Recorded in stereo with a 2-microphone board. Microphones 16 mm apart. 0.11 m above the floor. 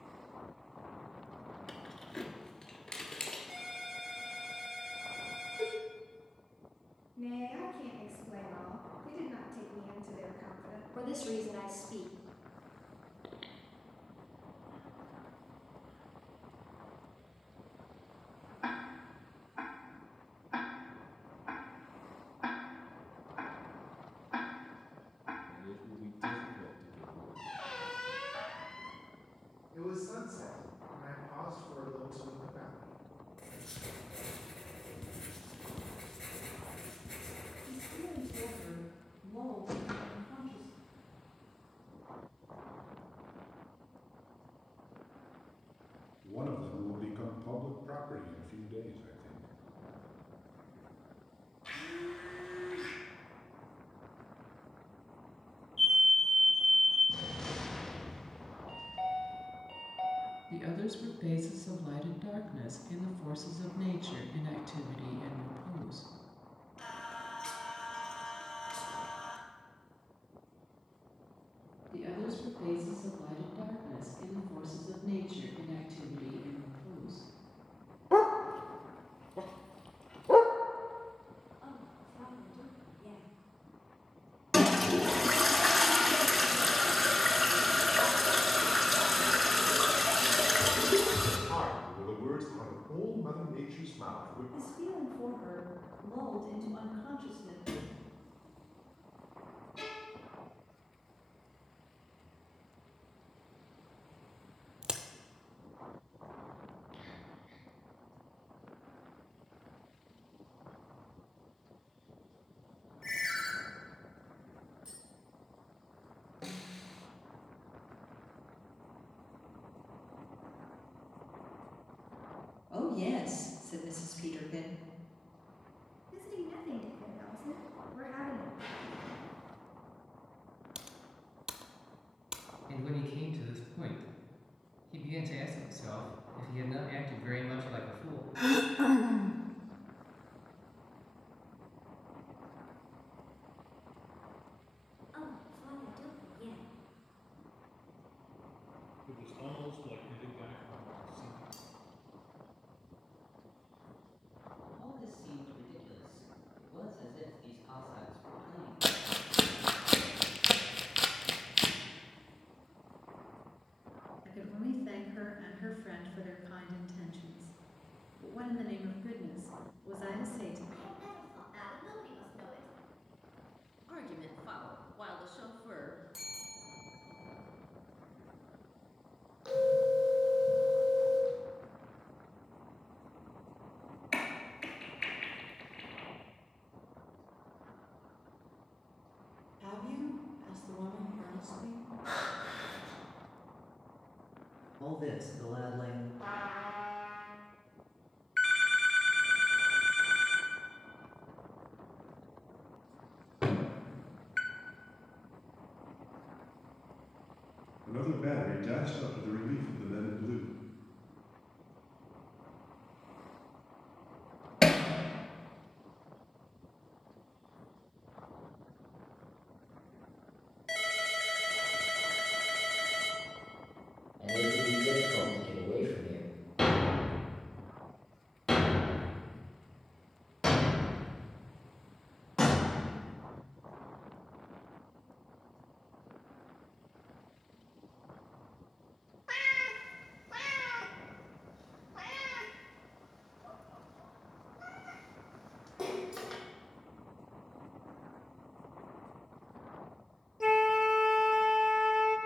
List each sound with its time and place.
1.7 s keys jangling: 15° left (ahead or behind), 0.9 m; by 3.4 s 55° left (ahead or behind), 1.5 m
3.5 s a ringtone: 30° right (ahead or behind), 3.5 m
5.6 s a cowbell: 75° right (ahead or behind), 1.4 m
7.2 s a woman speaking: 5° right (ahead or behind), 1.8 m
10.9 s a woman speaking: 15° left (ahead or behind), 1.1 m
13.2 s breathing: 25° right (ahead or behind), 0.6 m
18.6 s ticking: 20° right (ahead or behind), 1.5 m
25.5 s a man speaking: 15° left (ahead or behind), 1.2 m
27.4 s a squeak: 55° left (ahead or behind), 0.6 m
29.7 s a man speaking: 50° right (ahead or behind), 3 m
33.4 s writing: 35° left (ahead or behind), 1.5 m
37.7 s a woman speaking: 50° right (ahead or behind), 1.8 m
39.7 s a whoosh: 5° right (ahead or behind), 0.8 m
46.2 s a man speaking: centre (ahead or behind), 1.7 m
51.6 s a blender: 65° left (ahead or behind), 3.5 m
55.8 s a fire alarm: 5° right (ahead or behind), 2.5 m
57.1 s an explosion: 30° left (ahead or behind), 1.2 m
58.7 s a chime: 45° right (ahead or behind), 2 m
60.5 s a woman speaking: 20° right (ahead or behind), 1.1 m
66.8 s singing: 60° left (ahead or behind), 0.9 m
71.9 s a woman speaking: 35° right (ahead or behind), 1.8 m
78.1 s a dog barking: 60° left (ahead or behind), 0.8 m
81.6 s a woman speaking: 45° right (ahead or behind), 3.5 m
84.5 s a toilet flushing: 5° left (ahead or behind), 0.8 m
91.5 s a man speaking: 60° left (ahead or behind), 3.5 m
94.5 s a woman speaking: 45° left (ahead or behind), 2.5 m
97.7 s a thud: 60° left (ahead or behind), 1.5 m
99.8 s a violin: 15° left (ahead or behind), 1.6 m
104.8 s a crack: 65° right (ahead or behind), 0.5 m
106.9 s whispering: 40° left (ahead or behind), 1.5 m
113.0 s a ringtone: 30° left (ahead or behind), 1.8 m
114.8 s tapping: 65° right (ahead or behind), 4 m
116.4 s a snare drum: 10° left (ahead or behind), 0.7 m
122.7 s a woman speaking: 35° left (ahead or behind), 2.5 m
126.1 s a woman speaking: 15° right (ahead or behind), 1.4 m
128.6 s a zipper: centre (ahead or behind), 3.5 m
130.8 s typing on a keyboard: 55° right (ahead or behind), 0.6 m
132.7 s a man speaking: 40° right (ahead or behind), 1.8 m
138.3 s throat clearing: 20° right (ahead or behind), 0.9 m
145.1 s a woman speaking: 25° left (ahead or behind), 1.8 m
149.1 s a man speaking: 55° left (ahead or behind), 2.5 m
151.5 s cutlery clinking: 55° left (ahead or behind), 1.7 m
154.8 s a man speaking: 60° left (ahead or behind), 3.5 m
158.8 s crumpling: 10° right (ahead or behind), 0.5 m
164.2 s a woman speaking: 15° right (ahead or behind), 1.3 m
170.7 s a woman speaking: 40° right (ahead or behind), 1.7 m
173.9 s a woman speaking: centre (ahead or behind), 1.3 m
176.1 s a bell: 15° right (ahead or behind), 2 m
179.4 s a phone ringing: 75° right (ahead or behind), 3.5 m
184.1 s a crack: 35° left (ahead or behind), 1.4 m
189.6 s a woman speaking: 50° right (ahead or behind), 2 m
192.0 s breathing: 20° left (ahead or behind), 2.5 m
194.8 s a man speaking: 20° right (ahead or behind), 1.3 m
196.2 s a trumpet: 15° left (ahead or behind), 3 m
198.4 s a phone ringing: 15° left (ahead or behind), 0.8 m
203.4 s a thud: 65° right (ahead or behind), 1.5 m
207.9 s a man speaking: centre (ahead or behind), 1.8 m
214.6 s hammering: 40° left (ahead or behind), 0.7 m
220.7 s a ringtone: 25° left (ahead or behind), 1.4 m
224.2 s a man speaking: 55° right (ahead or behind), 4 m
226.6 s a thud: 45° left (ahead or behind), 1.9 m
239.3 s a cat meowing: 10° left (ahead or behind), 0.8 m
245.8 s a splash: 50° right (ahead or behind), 3.5 m
250.4 s a flute: 40° right (ahead or behind), 0.5 m